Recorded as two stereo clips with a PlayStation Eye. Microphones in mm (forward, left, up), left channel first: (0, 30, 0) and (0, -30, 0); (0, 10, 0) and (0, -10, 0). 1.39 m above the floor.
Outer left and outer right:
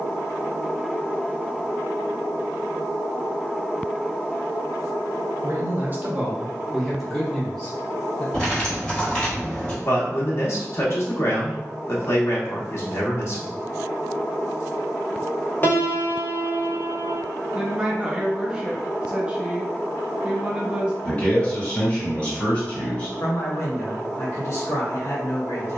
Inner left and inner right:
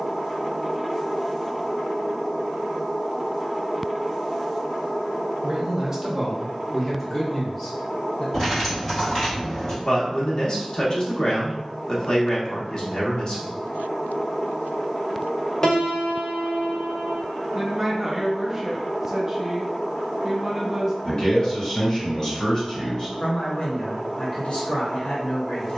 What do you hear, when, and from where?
5.4 s a man speaking: 50° right (ahead or behind), 0.7 m; by 8.2 s 20° left (ahead or behind), 1.6 m
8.3 s cutlery clinking: 15° left (ahead or behind), 1.5 m
9.8 s a man speaking: 45° left (ahead or behind), 0.9 m
15.6 s a piano: 30° left (ahead or behind), 0.7 m
17.5 s a woman speaking: 20° right (ahead or behind), 0.8 m
21.1 s a man speaking: 25° left (ahead or behind), 1.9 m
23.2 s a man speaking: 60° left (ahead or behind), 1.2 m